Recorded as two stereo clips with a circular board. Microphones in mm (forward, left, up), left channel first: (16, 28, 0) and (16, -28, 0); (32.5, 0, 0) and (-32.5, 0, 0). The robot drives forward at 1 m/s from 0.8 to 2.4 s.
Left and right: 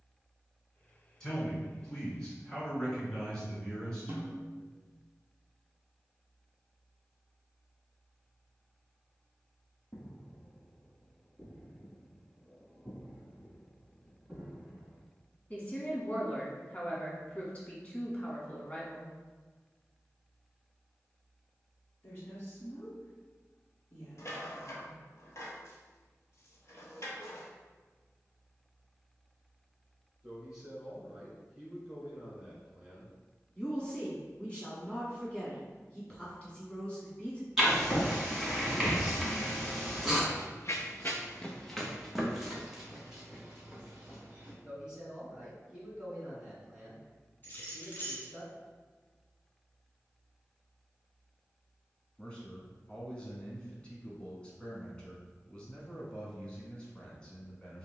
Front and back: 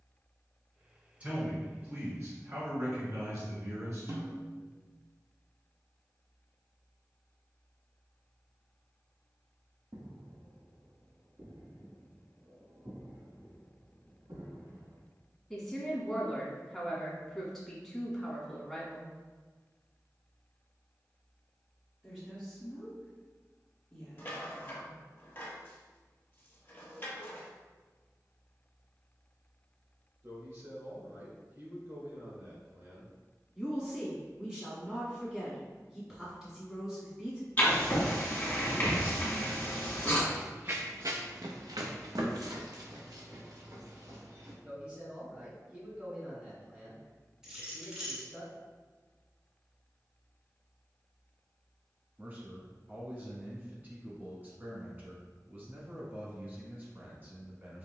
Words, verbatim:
Tell me, please, how to recognize the nearest. The Syrian warlord, however, proved to be too powerful a rival. There's no smoke? Yes. So he said, all right, he would go in on that plan. You will see. We shall not forget it. He puffed as he rose to his feet. So he said, all right, he would go in on that plan. It appeared to be stuck. Mercer, always an indefatigable experimenter, was never above using his friends in the benefit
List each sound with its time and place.
1.2 s a man speaking: 150° left, 1.6 m; by 4.2 s 170° left, 2.5 m
4.1 s a snare drum: 145° right, 0.6 m
9.9 s footsteps: 155° left, 0.9 m; by 15.0 s 155° right, 3.5 m
15.5 s a woman speaking: 80° left, 1.2 m
22.0 s a woman speaking: 80° left, 1.5 m
24.2 s a rattle: 55° left, 1.0 m
30.2 s a man speaking: 165° right, 1.9 m
33.5 s a woman speaking: 110° left, 1.6 m
37.6 s writing: straight ahead, 1.5 m
40.3 s running footsteps: 110° left, 0.7 m; by 44.5 s 155° right, 2.5 m
44.6 s a man speaking: 150° right, 1.8 m
47.4 s keys jangling: 105° left, 1.0 m
52.2 s a man speaking: 150° left, 1.3 m